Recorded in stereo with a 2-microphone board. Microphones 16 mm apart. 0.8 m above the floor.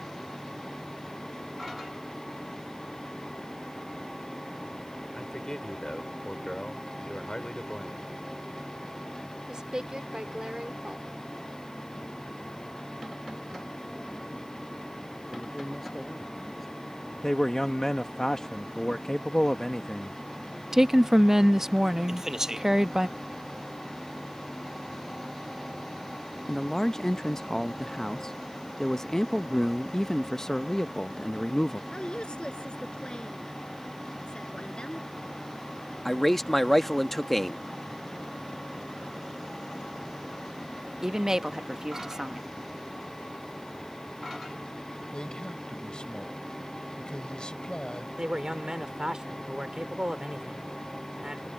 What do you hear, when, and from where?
5.1 s a man speaking: 60° left (ahead or behind)
9.5 s a woman speaking: 60° right (ahead or behind)
15.3 s a man speaking: 5° left (ahead or behind)
17.2 s a man speaking: 35° left (ahead or behind)
20.7 s a woman speaking: 25° right (ahead or behind)
22.1 s a man speaking: 40° right (ahead or behind)
26.5 s a man speaking: 25° left (ahead or behind)
31.9 s a woman speaking: 85° left
36.0 s a man speaking: 15° left (ahead or behind)
41.0 s a woman speaking: 45° right (ahead or behind)
45.1 s a man speaking: 65° left (ahead or behind)
48.2 s a man speaking: 45° right (ahead or behind)